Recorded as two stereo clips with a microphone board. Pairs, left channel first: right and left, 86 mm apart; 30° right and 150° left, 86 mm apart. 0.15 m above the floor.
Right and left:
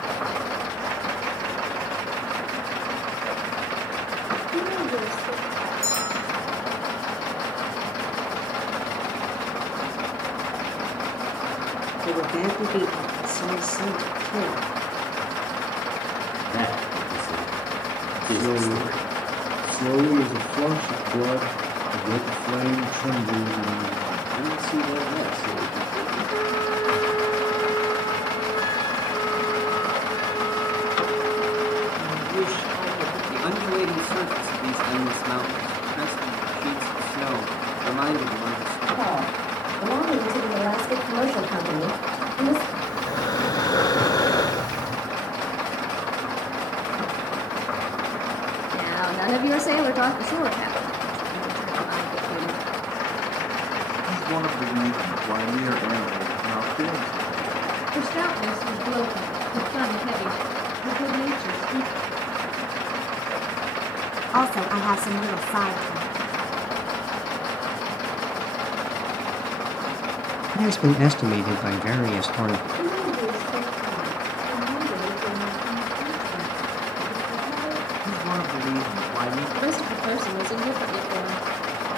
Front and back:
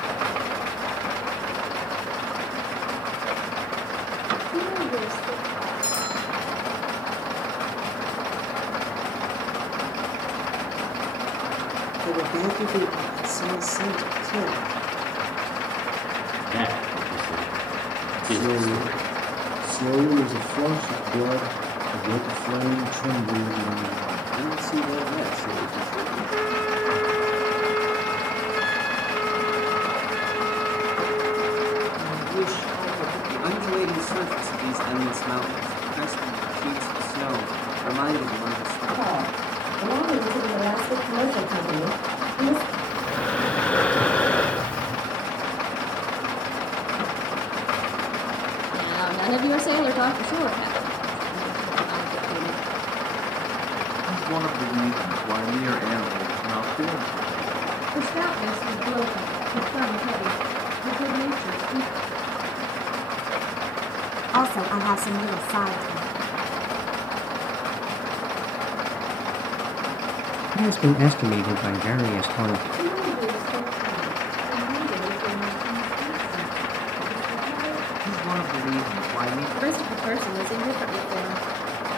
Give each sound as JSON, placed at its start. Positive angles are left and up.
{"t": 4.5, "sound": "a woman speaking", "azimuth_deg": 60, "distance_m": 6.0}
{"t": 5.8, "sound": "a bell", "azimuth_deg": 145, "distance_m": 5.5}
{"t": 12.1, "sound": "a woman speaking", "azimuth_deg": -165, "distance_m": 3.5}
{"t": 16.5, "sound": "a man speaking", "azimuth_deg": -140, "distance_m": 2.5}
{"t": 18.1, "sound": "a man speaking", "azimuth_deg": 160, "distance_m": 3.5}
{"t": 24.3, "sound": "a man speaking", "azimuth_deg": -75, "distance_m": 3.0}
{"t": 26.3, "sound": "a flute", "azimuth_deg": -115, "distance_m": 3.0}
{"t": 32.0, "sound": "a woman speaking", "azimuth_deg": 25, "distance_m": 4.0}
{"t": 33.3, "sound": "a man speaking", "azimuth_deg": 135, "distance_m": 1.8}
{"t": 39.0, "sound": "a woman speaking", "azimuth_deg": 175, "distance_m": 8.0}
{"t": 42.8, "sound": "breathing", "azimuth_deg": -100, "distance_m": 0.5}
{"t": 48.7, "sound": "a woman speaking", "azimuth_deg": -40, "distance_m": 2.5}
{"t": 54.1, "sound": "a man speaking", "azimuth_deg": 85, "distance_m": 1.9}
{"t": 58.0, "sound": "a woman speaking", "azimuth_deg": -165, "distance_m": 2.0}
{"t": 64.3, "sound": "a woman speaking", "azimuth_deg": -15, "distance_m": 1.3}
{"t": 70.5, "sound": "a man speaking", "azimuth_deg": -15, "distance_m": 1.1}
{"t": 72.7, "sound": "a woman speaking", "azimuth_deg": 140, "distance_m": 6.0}
{"t": 78.0, "sound": "a man speaking", "azimuth_deg": 80, "distance_m": 1.4}
{"t": 79.6, "sound": "a woman speaking", "azimuth_deg": 85, "distance_m": 2.5}